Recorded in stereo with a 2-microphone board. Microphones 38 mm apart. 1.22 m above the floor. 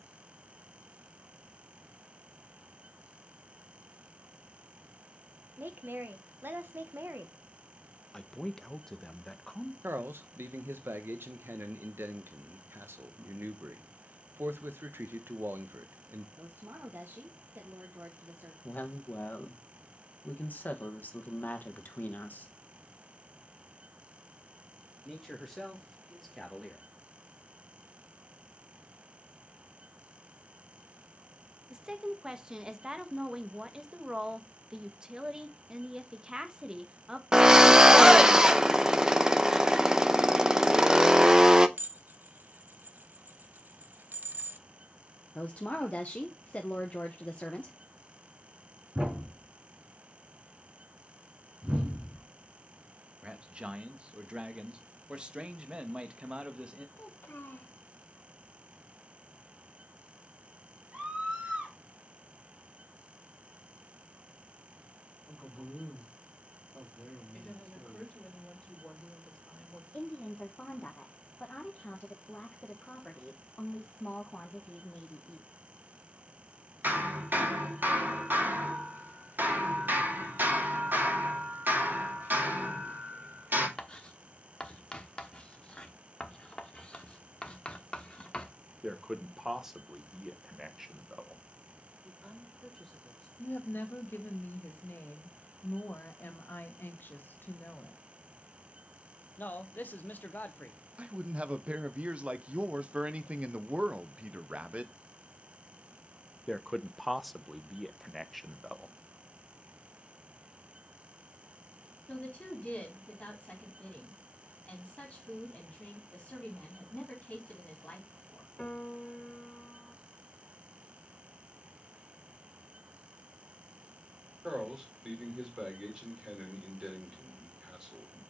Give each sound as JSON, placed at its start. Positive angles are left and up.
{"t": 5.6, "sound": "a woman speaking", "side_deg": -65, "distance_m": 1.1}
{"t": 8.1, "sound": "a man speaking", "side_deg": 15, "distance_m": 0.8}
{"t": 9.8, "sound": "a man speaking", "side_deg": -80, "distance_m": 0.9}
{"t": 16.4, "sound": "a woman speaking", "side_deg": -65, "distance_m": 1.6}
{"t": 18.6, "sound": "a woman speaking", "side_deg": 50, "distance_m": 1.3}
{"t": 25.1, "sound": "a man speaking", "side_deg": 0, "distance_m": 1.3}
{"t": 31.7, "sound": "a woman speaking", "side_deg": -20, "distance_m": 1.1}
{"t": 37.3, "sound": "a drill", "side_deg": -20, "distance_m": 0.6}
{"t": 41.8, "sound": "dishes clattering", "side_deg": -55, "distance_m": 0.7}
{"t": 45.4, "sound": "a woman speaking", "side_deg": 35, "distance_m": 0.9}
{"t": 49.0, "sound": "a thud", "side_deg": -25, "distance_m": 4.0}
{"t": 53.2, "sound": "a man speaking", "side_deg": -25, "distance_m": 1.1}
{"t": 57.0, "sound": "a child speaking", "side_deg": 65, "distance_m": 1.2}
{"t": 60.9, "sound": "a scream", "side_deg": -20, "distance_m": 4.0}
{"t": 65.3, "sound": "a man speaking", "side_deg": 5, "distance_m": 3.5}
{"t": 67.3, "sound": "a woman speaking", "side_deg": 15, "distance_m": 4.0}
{"t": 69.9, "sound": "a woman speaking", "side_deg": 25, "distance_m": 1.1}
{"t": 76.8, "sound": "hammering", "side_deg": -60, "distance_m": 2.5}
{"t": 83.8, "sound": "writing", "side_deg": 25, "distance_m": 1.0}
{"t": 88.8, "sound": "a man speaking", "side_deg": -10, "distance_m": 1.2}
{"t": 92.0, "sound": "a woman speaking", "side_deg": 5, "distance_m": 3.5}
{"t": 93.4, "sound": "a woman speaking", "side_deg": 60, "distance_m": 1.3}
{"t": 99.4, "sound": "a man speaking", "side_deg": 50, "distance_m": 1.0}
{"t": 101.0, "sound": "a man speaking", "side_deg": -35, "distance_m": 0.6}
{"t": 106.5, "sound": "a man speaking", "side_deg": 0, "distance_m": 0.5}
{"t": 112.1, "sound": "a woman speaking", "side_deg": 35, "distance_m": 4.0}
{"t": 118.6, "sound": "a piano", "side_deg": 20, "distance_m": 1.1}
{"t": 124.4, "sound": "a man speaking", "side_deg": -15, "distance_m": 4.5}